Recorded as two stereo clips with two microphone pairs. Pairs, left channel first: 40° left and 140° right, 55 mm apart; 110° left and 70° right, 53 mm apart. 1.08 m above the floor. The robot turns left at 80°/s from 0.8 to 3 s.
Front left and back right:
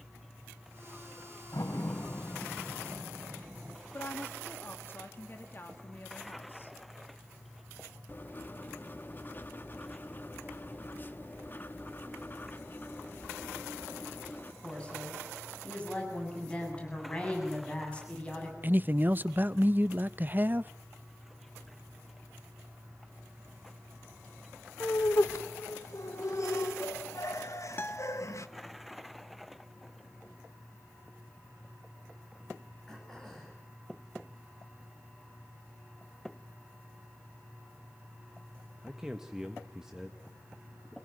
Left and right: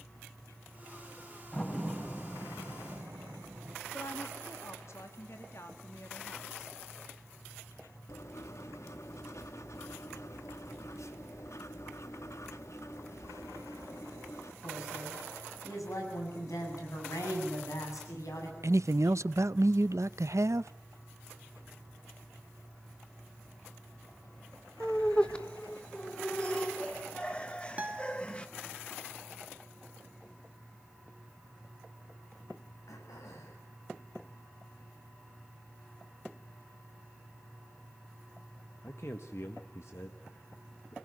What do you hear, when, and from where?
1.5 s a door slam: 45° left, 5 m; by 3.8 s 75° right, 5 m
3.9 s a woman speaking: 85° left, 2.5 m
8.1 s writing: 90° left, 1.0 m
14.6 s a woman speaking: 110° left, 8 m
18.6 s a man speaking: 85° right, 0.6 m
24.8 s laughter: 45° left, 1.7 m
27.8 s a guitar: 10° right, 1.1 m
32.9 s throat clearing: 120° left, 9 m
38.8 s a man speaking: 140° left, 1.5 m